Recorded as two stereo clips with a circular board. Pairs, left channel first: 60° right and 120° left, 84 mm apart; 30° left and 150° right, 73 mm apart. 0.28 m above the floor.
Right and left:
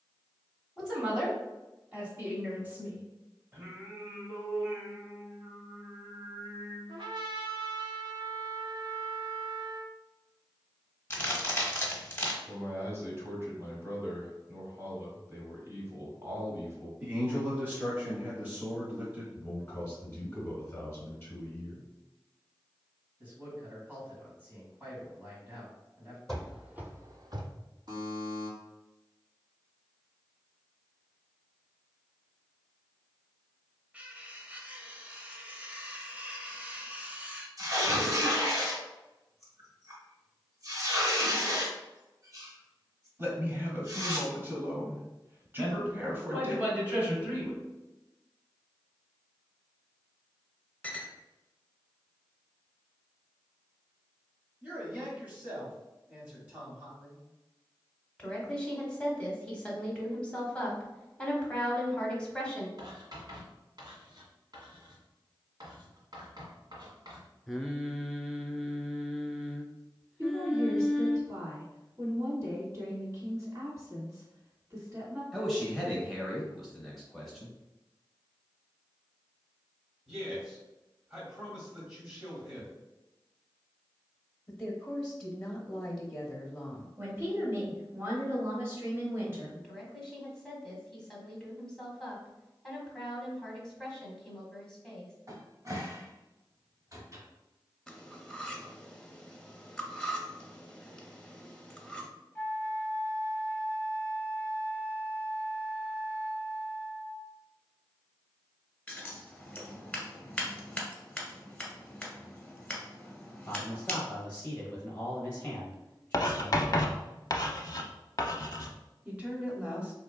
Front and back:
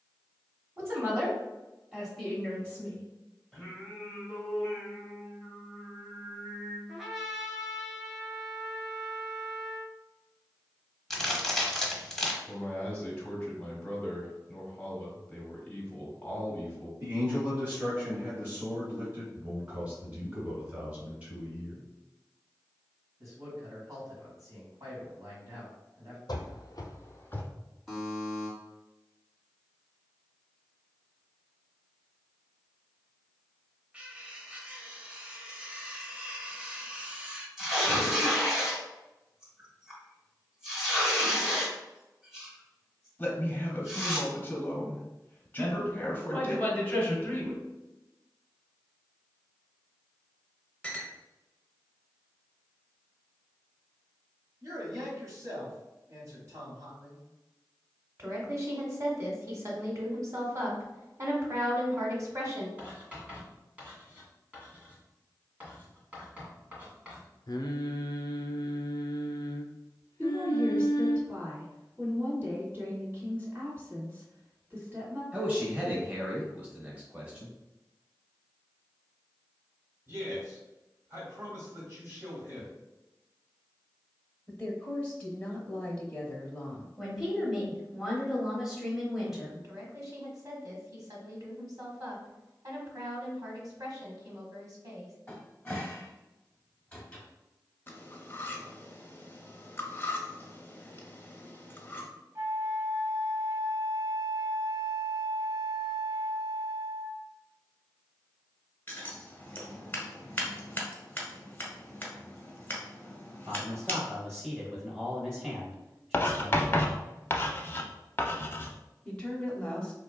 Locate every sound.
0.8 s a woman speaking: 165° right, 1.5 m; by 3.0 s 75° left, 1.5 m
3.5 s singing: 100° left, 1.4 m
6.9 s a trumpet: 125° left, 0.7 m
11.1 s a crack: 50° right, 0.9 m
12.5 s a man speaking: 95° left, 1.4 m
17.0 s a man speaking: 175° left, 1.1 m
19.4 s a man speaking: 105° right, 1.8 m
23.2 s a man speaking: 175° right, 1.8 m
26.3 s running footsteps: 25° left, 0.7 m; by 27.5 s 100° left, 0.7 m
27.9 s a buzzer: 125° left, 1.9 m
33.9 s cutlery clinking: 165° left, 0.6 m
37.6 s tearing paper: 125° left, 1.6 m
43.2 s a man speaking: 75° left, 1.2 m
45.6 s a man speaking: 70° left, 1.5 m
50.8 s a clink: 20° right, 0.6 m
54.6 s a man speaking: 170° right, 1.3 m
58.2 s a woman speaking: 130° right, 1.2 m
62.8 s writing: 140° left, 1.8 m
67.5 s singing: 30° left, 0.5 m
70.2 s a woman speaking: 160° left, 2.0 m
75.3 s a man speaking: 150° right, 0.9 m
80.1 s a man speaking: 160° right, 1.8 m
84.5 s a woman speaking: 5° right, 0.9 m
87.0 s a woman speaking: 130° left, 1.0 m
89.6 s a woman speaking: 140° right, 1.4 m
95.3 s a cupboard door: 95° left, 1.0 m
97.9 s cutlery clinking: 10° left, 0.6 m
102.3 s a flute: 125° right, 0.8 m
108.9 s scissors: straight ahead, 1.3 m
113.5 s a man speaking: 110° right, 1.0 m
116.1 s writing: 25° right, 0.5 m
119.0 s a woman speaking: 85° left, 0.9 m